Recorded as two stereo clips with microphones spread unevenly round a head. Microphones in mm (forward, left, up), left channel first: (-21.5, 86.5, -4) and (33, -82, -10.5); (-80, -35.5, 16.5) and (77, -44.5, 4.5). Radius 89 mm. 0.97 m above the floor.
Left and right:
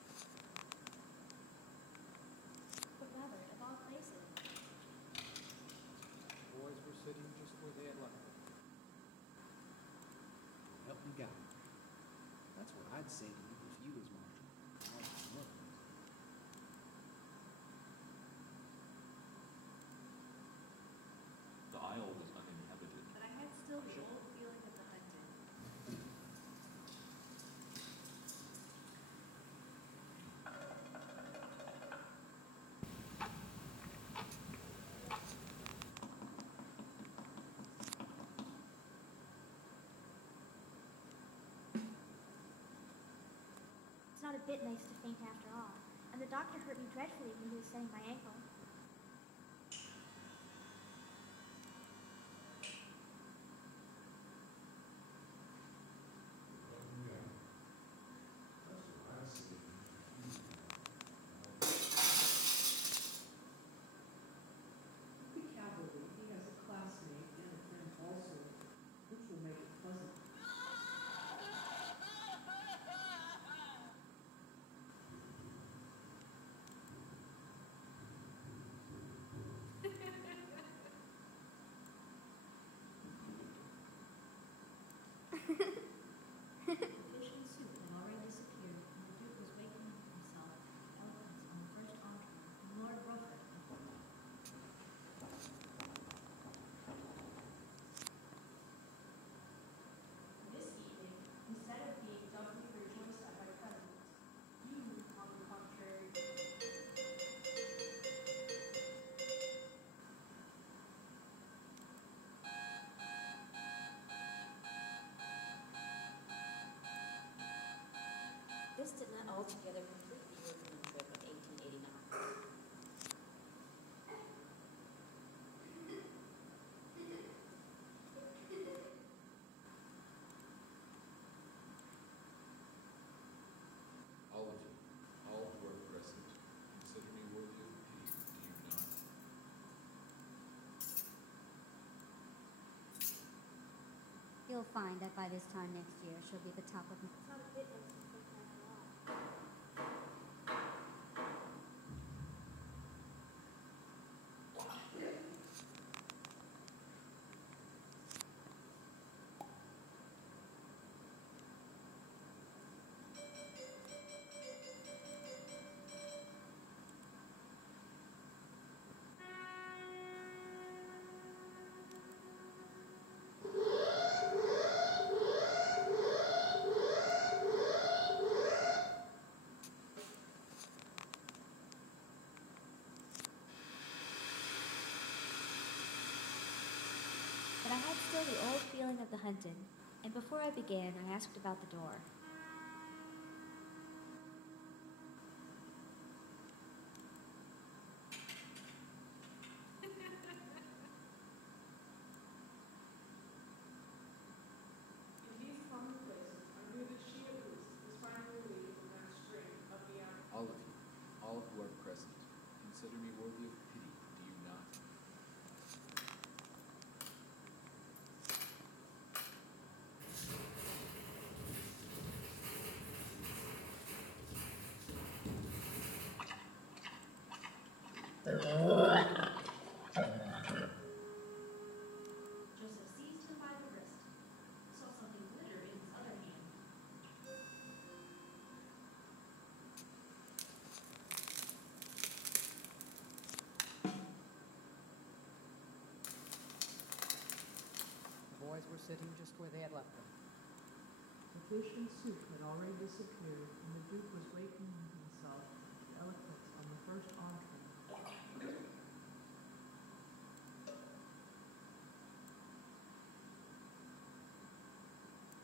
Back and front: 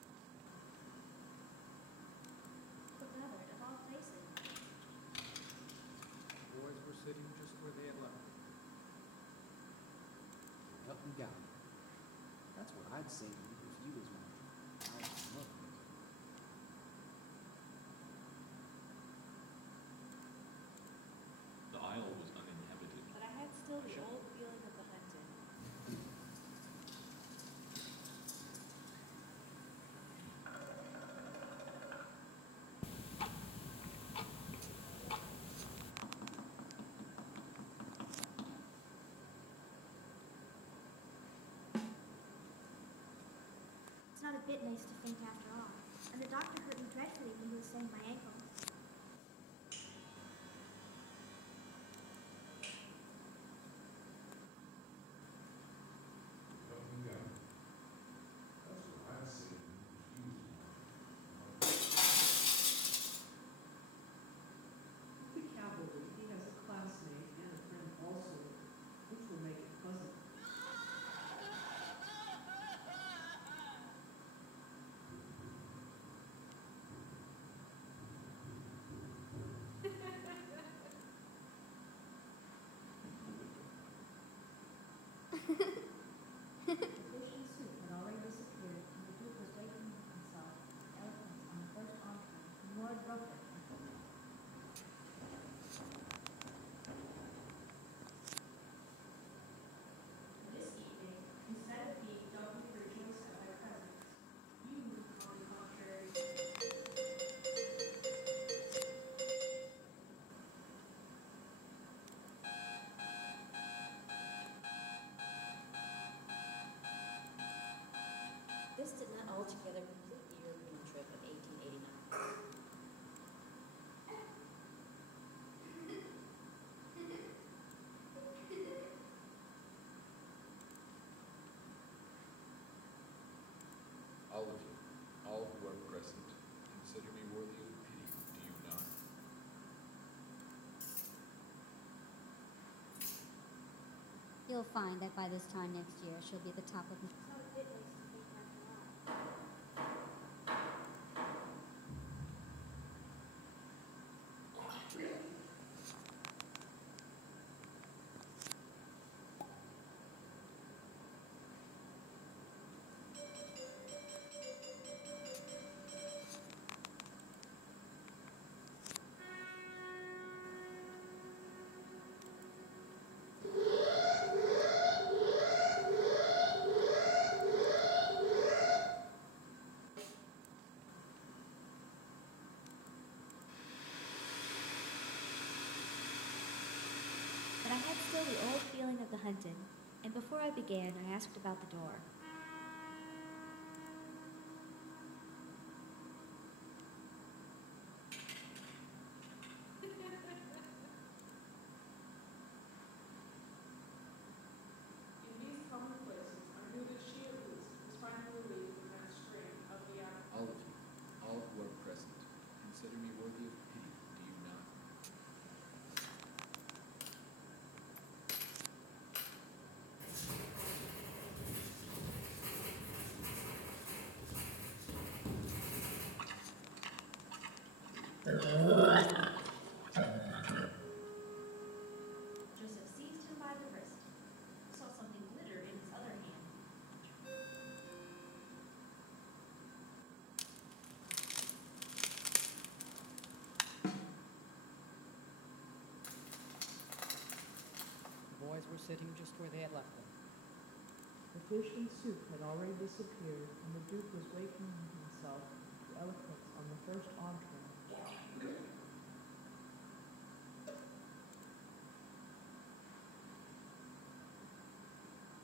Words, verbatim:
Port Ballard, of all places. The boys were sitting just where they had left them. Help me God. That's what I'd say to you if you was watching. I was looking. The isle was uninhabited. But I had still the sure. old feeling of the hunted. It's not a bit nice to think after all. And the doctor hurt me dreadfully when he was saying my ankle. The cavalry, he has a classmate and a friend also, which will make it pleasant. The fish and soup had already disappeared, and the Duke was waking himself, eloquence in the first offering, and Lord Rufford. This evening, instead of being doubly rejoiced at my presence, you, on the contrary, this did not altogether complete the European trip of eighteen eighty-nine. All of you, all who are present, consider me worthy of pity, do you not? You'll find that by this time next year she'll be at the top of the... It's not a bit nice to think after all. But I had still the old feeling of the hunted, and before I began, I asked about the door. In these common places, I knew that she at least was finally relieved from that strain of the hour. All of you, all who are present, consider me worthy of pity, do you not? Joseph seized him by the wrist. He saw something glitter in his other hand. The boys were sitting just where they had left them. The fish and soup had already disappeared, and the Duke was waking himself to eloquence on the first entree.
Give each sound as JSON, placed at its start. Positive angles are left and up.
{"t": 3.0, "sound": "a woman speaking", "azimuth_deg": 55, "distance_m": 1.4}
{"t": 4.4, "sound": "crumpling", "azimuth_deg": 165, "distance_m": 2.5}
{"t": 6.4, "sound": "a man speaking", "azimuth_deg": 170, "distance_m": 0.7}
{"t": 10.7, "sound": "a man speaking", "azimuth_deg": 120, "distance_m": 0.8}
{"t": 14.8, "sound": "a splash", "azimuth_deg": -95, "distance_m": 1.7}
{"t": 21.7, "sound": "a man speaking", "azimuth_deg": 0, "distance_m": 1.4}
{"t": 23.1, "sound": "a woman speaking", "azimuth_deg": -50, "distance_m": 1.9}
{"t": 25.6, "sound": "running footsteps", "azimuth_deg": -165, "distance_m": 3.0}
{"t": 30.5, "sound": "dishes clattering", "azimuth_deg": 20, "distance_m": 4.0}
{"t": 32.8, "sound": "ticking", "azimuth_deg": -170, "distance_m": 0.5}
{"t": 36.0, "sound": "tapping", "azimuth_deg": 160, "distance_m": 1.5}
{"t": 41.7, "sound": "a snare drum", "azimuth_deg": -85, "distance_m": 0.5}
{"t": 44.2, "sound": "a woman speaking", "azimuth_deg": 10, "distance_m": 1.2}
{"t": 49.7, "sound": "a buzzer", "azimuth_deg": -15, "distance_m": 4.5}
{"t": 56.5, "sound": "a man speaking", "azimuth_deg": -75, "distance_m": 5.0}
{"t": 61.6, "sound": "breaking glass", "azimuth_deg": -140, "distance_m": 1.2}
{"t": 65.2, "sound": "a woman speaking", "azimuth_deg": -20, "distance_m": 2.0}
{"t": 70.3, "sound": "crying", "azimuth_deg": 50, "distance_m": 0.8}
{"t": 75.1, "sound": "tapping", "azimuth_deg": -55, "distance_m": 4.5}
{"t": 79.7, "sound": "laughter", "azimuth_deg": 70, "distance_m": 3.5}
{"t": 83.0, "sound": "a drawer", "azimuth_deg": 90, "distance_m": 1.3}
{"t": 85.3, "sound": "a giggle", "azimuth_deg": -145, "distance_m": 0.6}
{"t": 87.0, "sound": "a woman speaking", "azimuth_deg": 100, "distance_m": 4.5}
{"t": 93.7, "sound": "a rattle", "azimuth_deg": 35, "distance_m": 5.0}
{"t": 100.4, "sound": "a woman speaking", "azimuth_deg": 35, "distance_m": 6.5}
{"t": 106.1, "sound": "a doorbell", "azimuth_deg": -65, "distance_m": 2.5}
{"t": 112.4, "sound": "an alarm clock", "azimuth_deg": -135, "distance_m": 1.4}
{"t": 118.8, "sound": "a woman speaking", "azimuth_deg": 50, "distance_m": 1.7}
{"t": 122.1, "sound": "a baby crying", "azimuth_deg": -35, "distance_m": 4.0}
{"t": 125.6, "sound": "a giggle", "azimuth_deg": -45, "distance_m": 8.5}
{"t": 128.2, "sound": "a cowbell", "azimuth_deg": -35, "distance_m": 7.0}
{"t": 134.3, "sound": "a man speaking", "azimuth_deg": -80, "distance_m": 1.8}
{"t": 138.1, "sound": "keys jangling", "azimuth_deg": 100, "distance_m": 3.0}
{"t": 144.5, "sound": "a woman speaking", "azimuth_deg": -130, "distance_m": 0.6}
{"t": 147.2, "sound": "a woman speaking", "azimuth_deg": -145, "distance_m": 1.5}
{"t": 149.1, "sound": "hammering", "azimuth_deg": -60, "distance_m": 7.0}
{"t": 151.9, "sound": "a thud", "azimuth_deg": -145, "distance_m": 3.0}
{"t": 154.5, "sound": "a splash", "azimuth_deg": -15, "distance_m": 6.5}
{"t": 159.4, "sound": "a pop", "azimuth_deg": -165, "distance_m": 0.6}
{"t": 163.1, "sound": "a doorbell", "azimuth_deg": -40, "distance_m": 6.0}
{"t": 169.2, "sound": "a trumpet", "azimuth_deg": 25, "distance_m": 4.5}
{"t": 173.4, "sound": "an alarm", "azimuth_deg": 0, "distance_m": 4.0}
{"t": 180.0, "sound": "a snare drum", "azimuth_deg": -35, "distance_m": 1.4}
{"t": 183.5, "sound": "a hair dryer", "azimuth_deg": 130, "distance_m": 2.5}
{"t": 187.6, "sound": "a woman speaking", "azimuth_deg": 45, "distance_m": 0.6}
{"t": 192.2, "sound": "a trumpet", "azimuth_deg": -95, "distance_m": 3.0}
{"t": 198.1, "sound": "typing on a keyboard", "azimuth_deg": 0, "distance_m": 8.5}
{"t": 199.6, "sound": "laughter", "azimuth_deg": 110, "distance_m": 3.5}
{"t": 205.2, "sound": "a woman speaking", "azimuth_deg": -125, "distance_m": 3.0}
{"t": 210.3, "sound": "a man speaking", "azimuth_deg": 30, "distance_m": 1.1}
{"t": 216.0, "sound": "a dropped coin", "azimuth_deg": 175, "distance_m": 0.9}
{"t": 220.0, "sound": "writing", "azimuth_deg": -75, "distance_m": 6.0}
{"t": 226.2, "sound": "chewing", "azimuth_deg": 15, "distance_m": 0.8}
{"t": 230.8, "sound": "a flute", "azimuth_deg": -35, "distance_m": 0.5}
{"t": 232.6, "sound": "a woman speaking", "azimuth_deg": -75, "distance_m": 6.5}
{"t": 237.2, "sound": "a ringtone", "azimuth_deg": -85, "distance_m": 6.5}
{"t": 240.4, "sound": "a crack", "azimuth_deg": -95, "distance_m": 0.8}
{"t": 243.8, "sound": "a snare drum", "azimuth_deg": 160, "distance_m": 0.7}
{"t": 246.0, "sound": "frying", "azimuth_deg": 95, "distance_m": 1.4}
{"t": 248.3, "sound": "a man speaking", "azimuth_deg": -10, "distance_m": 0.5}
{"t": 251.3, "sound": "a woman speaking", "azimuth_deg": -55, "distance_m": 0.9}
{"t": 257.9, "sound": "a splash", "azimuth_deg": 10, "distance_m": 5.0}
{"t": 260.7, "sound": "a cowbell", "azimuth_deg": 110, "distance_m": 1.2}